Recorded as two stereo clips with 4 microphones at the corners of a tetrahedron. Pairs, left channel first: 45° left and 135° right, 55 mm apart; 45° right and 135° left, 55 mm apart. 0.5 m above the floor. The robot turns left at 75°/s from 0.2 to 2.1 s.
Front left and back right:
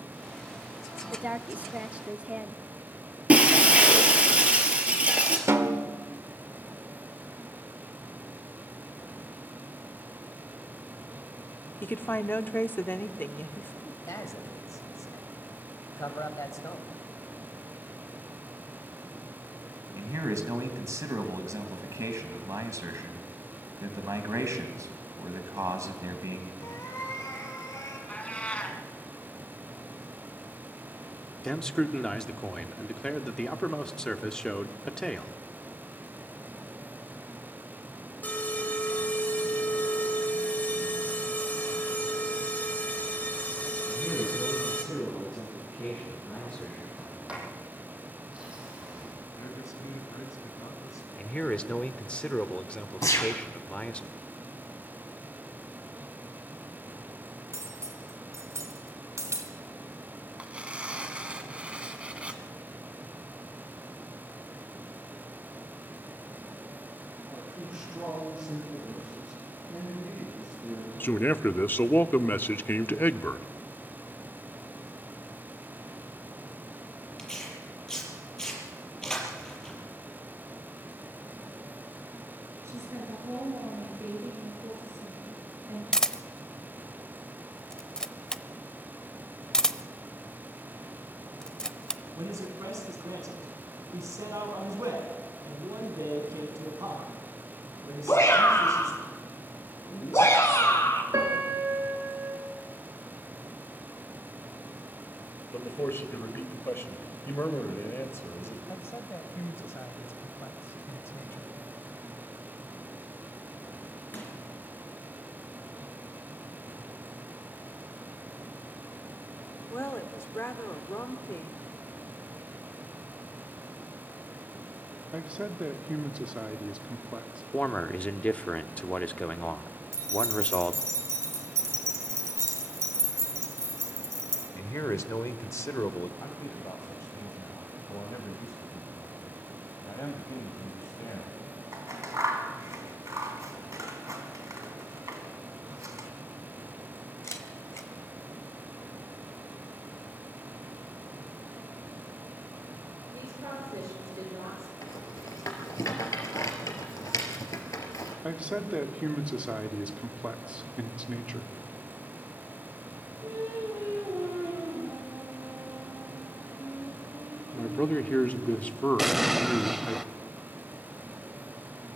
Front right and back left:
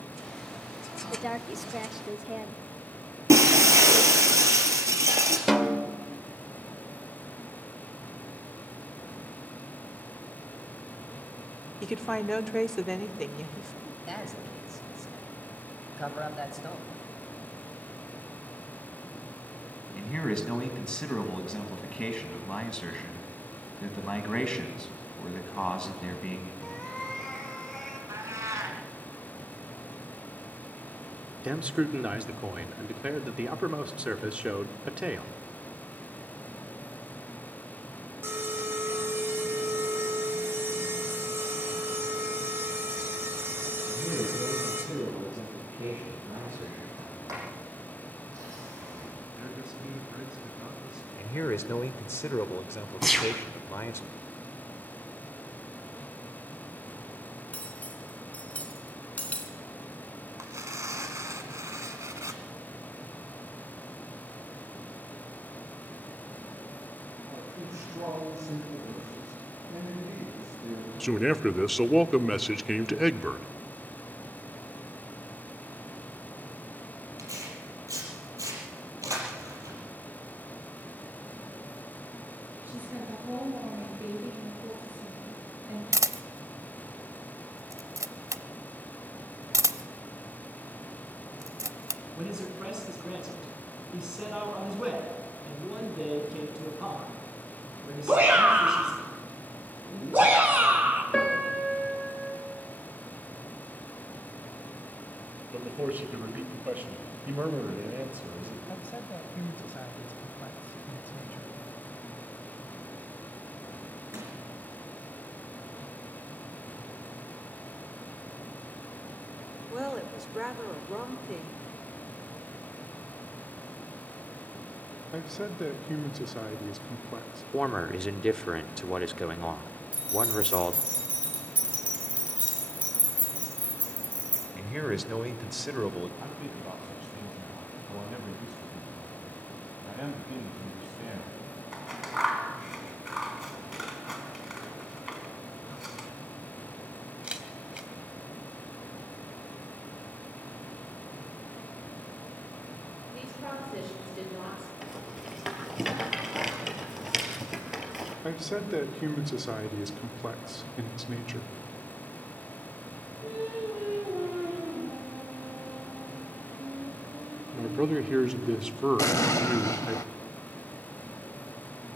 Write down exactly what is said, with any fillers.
The darky scratched his head. He could find no trace of anything. That's the case. Cover up that stone. And here is no inconsiderable exemplification of my assertion that the migrations were the cause of their being. Kemp scrutinized the coin and declared that the uppermost surface showed a tail. Here is no considerable exemplification of my assertion. And here is no inconsiderable exemplification of my assertion. Soon after this, a welcome message came to Egbert. She spent the whole morning bathing in the pool and when his request was granted, he set out on his way, and one day came to a pond where he saw fishes. But before she could repeat the question, he murmured an answer. I've said that human society is complex in its nature. Well, it was rather a wrong thing. I've said that human society is complex. Former is indifferent to what is going on. One result. And here is no inconsiderable. I think about such things now, though I never used to think about them. I am beginning to understand. These propositions did not. I've said that human society is complex in its nature. My brother hears this verse. I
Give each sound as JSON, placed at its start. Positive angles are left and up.
{"t": 1.1, "sound": "a woman speaking", "azimuth_deg": -100, "distance_m": 0.7}
{"t": 3.3, "sound": "breaking glass", "azimuth_deg": 160, "distance_m": 3.0}
{"t": 5.5, "sound": "a snare drum", "azimuth_deg": -140, "distance_m": 1.8}
{"t": 11.8, "sound": "a woman speaking", "azimuth_deg": 30, "distance_m": 0.9}
{"t": 14.1, "sound": "a man speaking", "azimuth_deg": 35, "distance_m": 2.5}
{"t": 19.9, "sound": "a man speaking", "azimuth_deg": -120, "distance_m": 3.0}
{"t": 26.6, "sound": "a cat meowing", "azimuth_deg": 35, "distance_m": 4.5}
{"t": 28.1, "sound": "a cat meowing", "azimuth_deg": 110, "distance_m": 2.5}
{"t": 31.4, "sound": "a man speaking", "azimuth_deg": 105, "distance_m": 1.2}
{"t": 38.2, "sound": "an alarm", "azimuth_deg": 100, "distance_m": 3.0}
{"t": 43.8, "sound": "a man speaking", "azimuth_deg": 115, "distance_m": 8.5}
{"t": 47.0, "sound": "a sliding door", "azimuth_deg": 155, "distance_m": 7.0}
{"t": 49.3, "sound": "a man speaking", "azimuth_deg": 60, "distance_m": 5.0}
{"t": 51.2, "sound": "a man speaking", "azimuth_deg": -20, "distance_m": 1.3}
{"t": 53.0, "sound": "a gunshot", "azimuth_deg": 40, "distance_m": 3.5}
{"t": 57.5, "sound": "cutlery clinking", "azimuth_deg": -110, "distance_m": 3.5}
{"t": 60.4, "sound": "tearing paper", "azimuth_deg": 160, "distance_m": 1.9}
{"t": 67.3, "sound": "a man speaking", "azimuth_deg": 160, "distance_m": 10.0}
{"t": 71.0, "sound": "a man speaking", "azimuth_deg": 45, "distance_m": 0.8}
{"t": 77.2, "sound": "tearing paper", "azimuth_deg": 125, "distance_m": 5.5}
{"t": 82.6, "sound": "a woman speaking", "azimuth_deg": -170, "distance_m": 9.0}
{"t": 85.9, "sound": "a camera shutter", "azimuth_deg": 120, "distance_m": 0.8}
{"t": 92.2, "sound": "a man speaking", "azimuth_deg": -150, "distance_m": 6.0}
{"t": 98.1, "sound": "a shout", "azimuth_deg": 80, "distance_m": 4.0}
{"t": 101.1, "sound": "a piano", "azimuth_deg": -130, "distance_m": 5.0}
{"t": 105.5, "sound": "a man speaking", "azimuth_deg": 80, "distance_m": 2.5}
{"t": 108.7, "sound": "a man speaking", "azimuth_deg": 5, "distance_m": 2.0}
{"t": 114.1, "sound": "crushing", "azimuth_deg": 100, "distance_m": 6.5}
{"t": 119.7, "sound": "a woman speaking", "azimuth_deg": 50, "distance_m": 1.6}
{"t": 125.1, "sound": "a man speaking", "azimuth_deg": -120, "distance_m": 0.9}
{"t": 127.5, "sound": "a man speaking", "azimuth_deg": 15, "distance_m": 0.8}
{"t": 129.9, "sound": "keys jangling", "azimuth_deg": -160, "distance_m": 5.0}
{"t": 134.5, "sound": "a man speaking", "azimuth_deg": 45, "distance_m": 1.4}
{"t": 136.2, "sound": "a man speaking", "azimuth_deg": 70, "distance_m": 2.5}
{"t": 141.7, "sound": "scissors", "azimuth_deg": -140, "distance_m": 3.0}
{"t": 147.2, "sound": "a camera shutter", "azimuth_deg": 65, "distance_m": 2.5}
{"t": 153.1, "sound": "a woman speaking", "azimuth_deg": -140, "distance_m": 9.5}
{"t": 154.8, "sound": "a rattle", "azimuth_deg": 50, "distance_m": 3.0}
{"t": 158.2, "sound": "a man speaking", "azimuth_deg": -155, "distance_m": 1.4}
{"t": 163.2, "sound": "singing", "azimuth_deg": -175, "distance_m": 10.0}
{"t": 167.5, "sound": "a man speaking", "azimuth_deg": 75, "distance_m": 1.3}
{"t": 169.0, "sound": "an explosion", "azimuth_deg": -50, "distance_m": 1.0}